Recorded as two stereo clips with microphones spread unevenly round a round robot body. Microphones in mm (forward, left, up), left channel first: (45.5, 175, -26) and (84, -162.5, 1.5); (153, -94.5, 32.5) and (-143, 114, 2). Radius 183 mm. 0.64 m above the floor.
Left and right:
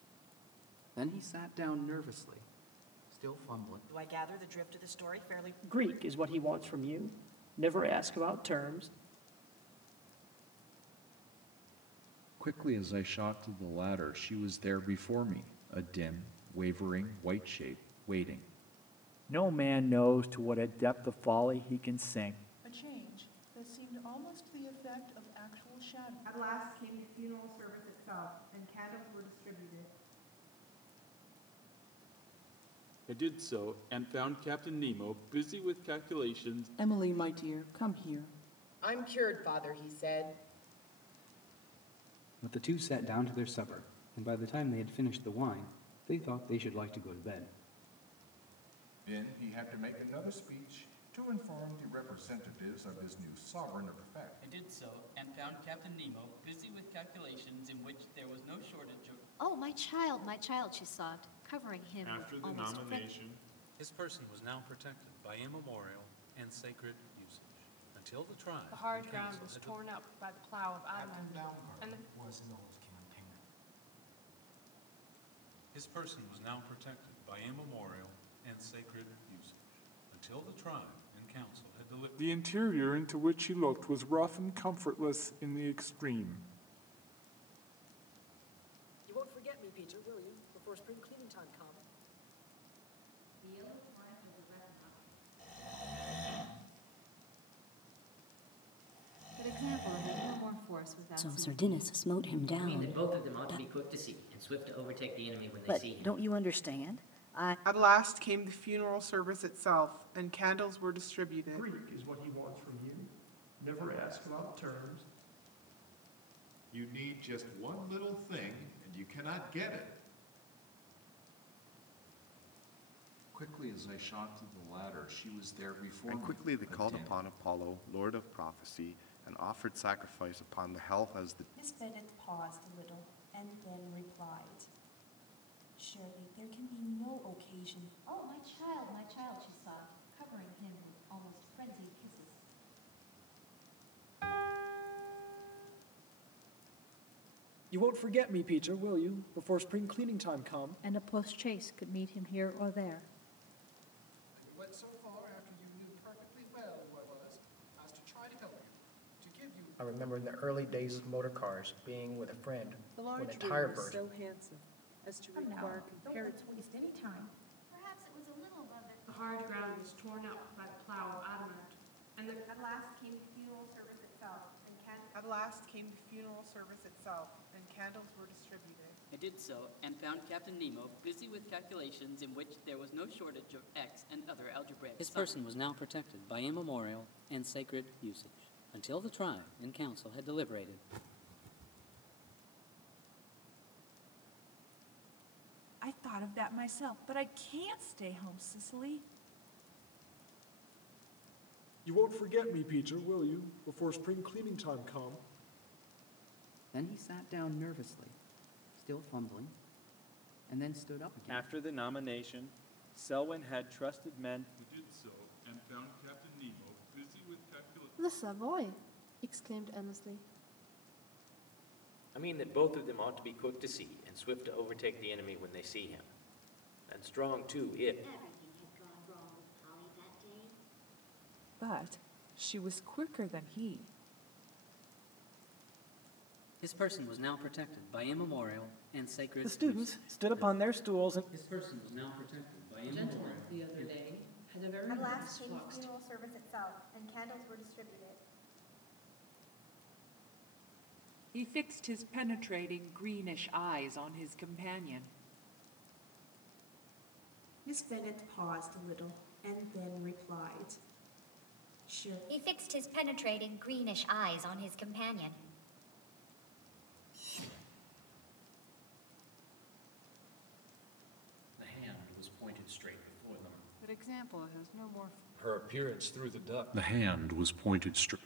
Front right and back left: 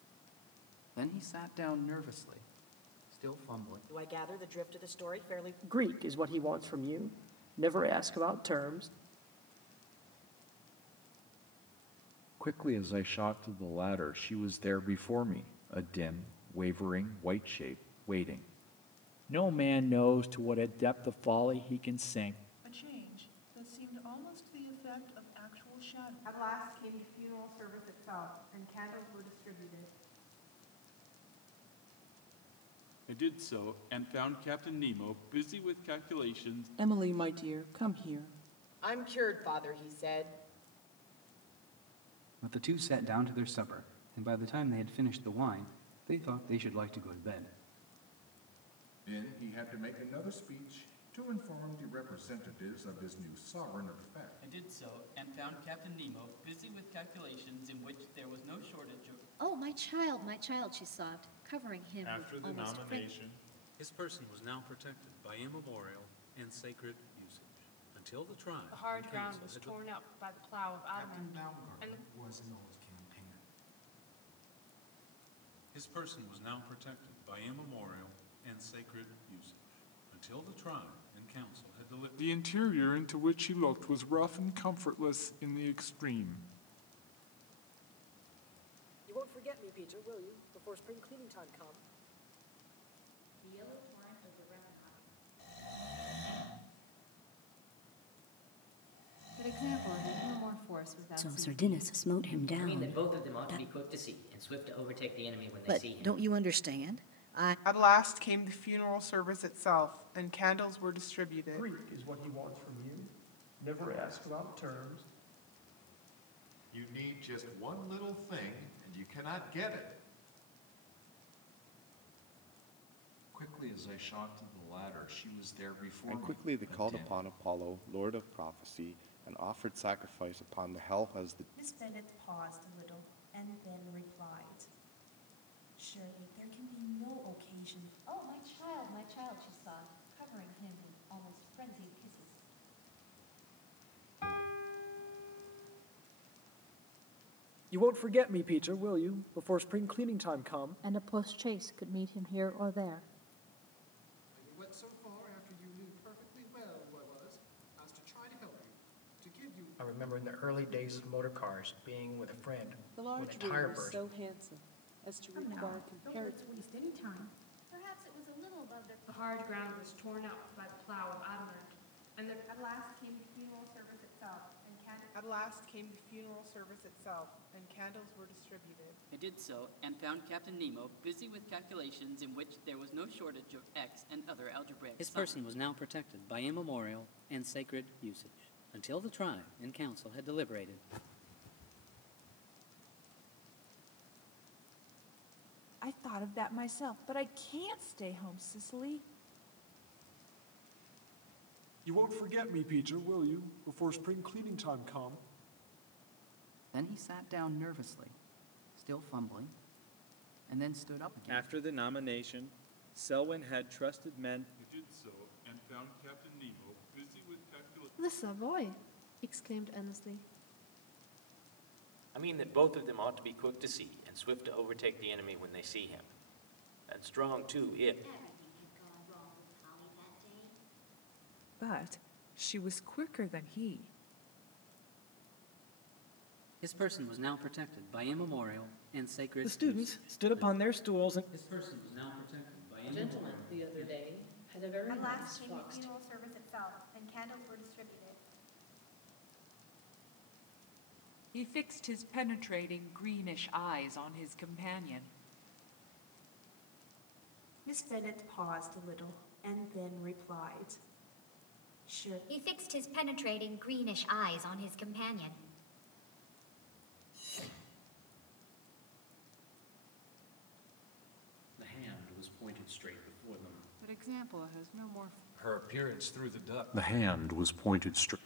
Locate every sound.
1.0 s a man speaking: straight ahead, 1.4 m; by 3.8 s 60° right, 3 m
3.9 s a man speaking: 115° right, 2.5 m
5.6 s a man speaking: 150° right, 1.1 m
12.4 s a man speaking: 125° right, 0.7 m
19.3 s a man speaking: 30° left, 0.7 m
22.6 s a woman speaking: 20° left, 3.5 m
26.2 s a woman speaking: 15° right, 5.5 m
33.1 s a man speaking: 5° right, 1.2 m
36.8 s a woman speaking: 125° left, 1.0 m
38.8 s a woman speaking: 30° left, 2.5 m
42.4 s a man speaking: 160° left, 1.1 m
49.1 s a man speaking: 95° right, 3.5 m
54.4 s a man speaking: 105° right, 5 m
59.4 s a woman speaking: 90° left, 1.5 m
62.0 s a man speaking: 40° right, 4.5 m
63.8 s a man speaking: 90° right, 1.9 m
68.7 s a woman speaking: 5° right, 3.5 m
71.0 s a man speaking: 100° right, 5.5 m
75.7 s a man speaking: 75° right, 4 m
82.2 s a man speaking: straight ahead, 1.0 m
89.1 s a man speaking: 50° left, 1.9 m
93.4 s a woman speaking: 40° right, 9 m
95.4 s snoring: 5° left, 7.5 m
99.4 s a woman speaking: 60° right, 2.5 m
101.2 s a woman speaking: 30° left, 0.9 m
102.6 s a man speaking: 30° right, 7.5 m
105.7 s a man speaking: 170° left, 0.5 m
107.7 s a woman speaking: 45° right, 1.2 m
111.5 s a man speaking: 45° right, 4 m
116.7 s a man speaking: 15° right, 6 m
123.3 s a man speaking: 5° right, 6 m
126.1 s a man speaking: 85° left, 0.7 m
131.6 s a woman speaking: 25° left, 4.5 m
138.1 s a woman speaking: 60° right, 4.5 m
144.2 s a piano: 105° right, 5.5 m
147.7 s a man speaking: 140° right, 0.8 m
150.8 s a woman speaking: 90° left, 0.6 m
154.3 s a man speaking: 100° right, 5 m
159.8 s a man speaking: straight ahead, 3.5 m
163.0 s a woman speaking: 145° right, 1.3 m
165.3 s a woman speaking: 90° right, 3.5 m
167.7 s a woman speaking: 50° right, 4.5 m
169.1 s a woman speaking: 40° right, 8 m
172.5 s a woman speaking: 70° right, 5 m
175.1 s a woman speaking: 105° right, 3 m
179.1 s a man speaking: 125° left, 1.7 m
185.0 s a man speaking: 35° left, 0.8 m
190.9 s a bird: 50° right, 1.9 m
195.8 s a woman speaking: 115° right, 1.0 m
201.9 s a man speaking: 140° left, 1.4 m
206.7 s a man speaking: 155° left, 1.1 m
211.3 s a man speaking: straight behind, 0.6 m
214.6 s a man speaking: 30° right, 5 m
218.0 s a woman speaking: 10° right, 1.0 m
222.2 s a man speaking: 160° left, 1.9 m
228.0 s a woman speaking: straight ahead, 9 m
231.6 s a woman speaking: 20° right, 0.6 m
236.6 s a man speaking: 115° left, 1.3 m
239.4 s a man speaking: straight ahead, 0.9 m
241.3 s a man speaking: 15° right, 9.5 m
242.9 s a woman speaking: 35° right, 9 m
244.9 s a woman speaking: 15° left, 4 m
251.3 s a woman speaking: 15° right, 1.2 m
257.7 s a woman speaking: 20° right, 5.5 m
262.3 s a woman speaking: 90° right, 3 m
267.1 s a thud: 40° right, 6.5 m
271.6 s a man speaking: 75° right, 8.5 m
273.8 s a woman speaking: 115° left, 1.1 m
275.4 s a man speaking: 15° right, 3 m
276.7 s a man speaking: 115° right, 0.8 m